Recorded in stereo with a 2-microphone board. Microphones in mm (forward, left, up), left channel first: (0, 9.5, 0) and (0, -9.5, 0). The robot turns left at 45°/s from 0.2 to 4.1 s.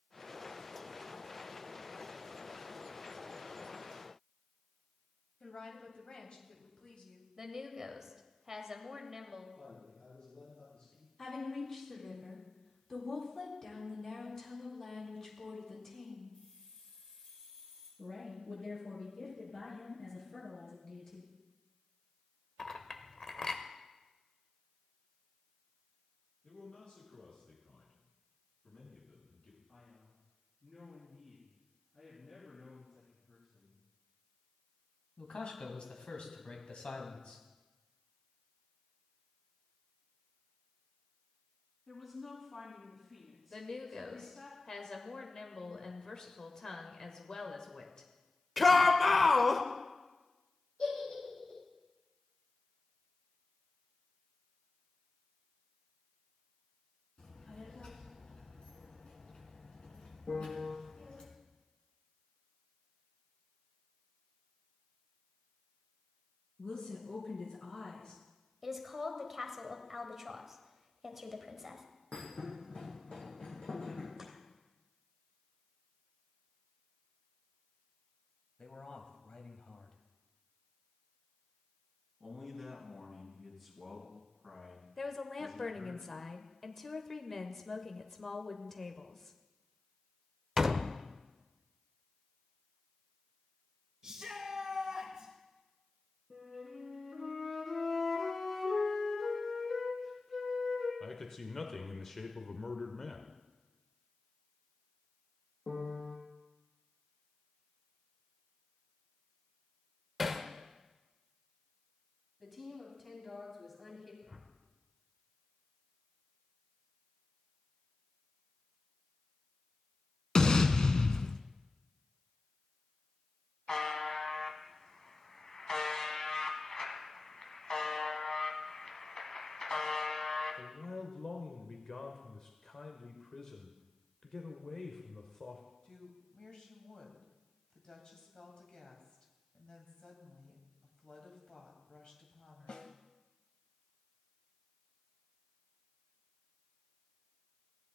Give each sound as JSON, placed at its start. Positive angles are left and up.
{"t": 5.4, "sound": "a woman speaking", "side_deg": 50, "distance_m": 2.0}
{"t": 7.4, "sound": "a woman speaking", "side_deg": -25, "distance_m": 1.4}
{"t": 9.6, "sound": "a man speaking", "side_deg": 50, "distance_m": 5.5}
{"t": 11.2, "sound": "a woman speaking", "side_deg": 25, "distance_m": 3.5}
{"t": 16.3, "sound": "keys jangling", "side_deg": 80, "distance_m": 6.0}
{"t": 18.0, "sound": "a woman speaking", "side_deg": 30, "distance_m": 5.5}
{"t": 22.6, "sound": "a clink", "side_deg": 30, "distance_m": 0.8}
{"t": 26.4, "sound": "a man speaking", "side_deg": 65, "distance_m": 5.0}
{"t": 29.7, "sound": "a man speaking", "side_deg": 10, "distance_m": 4.0}
{"t": 35.2, "sound": "a man speaking", "side_deg": 65, "distance_m": 2.0}
{"t": 41.9, "sound": "a woman speaking", "side_deg": 15, "distance_m": 3.0}
{"t": 43.5, "sound": "a woman speaking", "side_deg": 35, "distance_m": 1.5}
{"t": 48.6, "sound": "a shout", "side_deg": 5, "distance_m": 1.0}
{"t": 50.8, "sound": "a giggle", "side_deg": 65, "distance_m": 6.0}
{"t": 57.2, "sound": "a child speaking", "side_deg": 55, "distance_m": 3.5}
{"t": 60.3, "sound": "a piano", "side_deg": 60, "distance_m": 5.5}
{"t": 66.6, "sound": "a woman speaking", "side_deg": 50, "distance_m": 4.5}
{"t": 68.6, "sound": "a woman speaking", "side_deg": -15, "distance_m": 1.4}
{"t": 72.1, "sound": "a thud", "side_deg": 85, "distance_m": 6.5}
{"t": 74.2, "sound": "chopping", "side_deg": -15, "distance_m": 3.0}
{"t": 78.6, "sound": "a man speaking", "side_deg": 60, "distance_m": 1.5}
{"t": 82.2, "sound": "a man speaking", "side_deg": 15, "distance_m": 4.0}
{"t": 85.0, "sound": "a woman speaking", "side_deg": 15, "distance_m": 0.9}
{"t": 90.6, "sound": "a door slam", "side_deg": -25, "distance_m": 0.5}
{"t": 94.0, "sound": "a shout", "side_deg": -35, "distance_m": 1.4}
{"t": 96.3, "sound": "a flute", "side_deg": 15, "distance_m": 3.5}
{"t": 101.0, "sound": "a man speaking", "side_deg": 20, "distance_m": 0.9}
{"t": 105.7, "sound": "a piano", "side_deg": 60, "distance_m": 2.0}
{"t": 110.2, "sound": "hammering", "side_deg": -10, "distance_m": 0.8}
{"t": 112.4, "sound": "a woman speaking", "side_deg": 0, "distance_m": 2.5}
{"t": 114.2, "sound": "a whoosh", "side_deg": -25, "distance_m": 1.2}
{"t": 120.3, "sound": "an explosion", "side_deg": 45, "distance_m": 0.6}
{"t": 123.7, "sound": "a buzzer", "side_deg": 35, "distance_m": 1.3}
{"t": 130.6, "sound": "a man speaking", "side_deg": 30, "distance_m": 1.0}
{"t": 135.8, "sound": "a woman speaking", "side_deg": 45, "distance_m": 2.5}
{"t": 142.7, "sound": "a snare drum", "side_deg": 55, "distance_m": 0.9}